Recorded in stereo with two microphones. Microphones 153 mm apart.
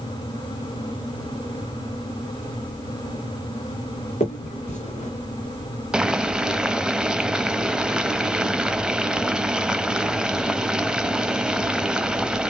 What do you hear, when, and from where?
4.2 s a finger snap: 50° left (ahead or behind), 2 m
5.9 s boiling: 5° right (ahead or behind), 0.5 m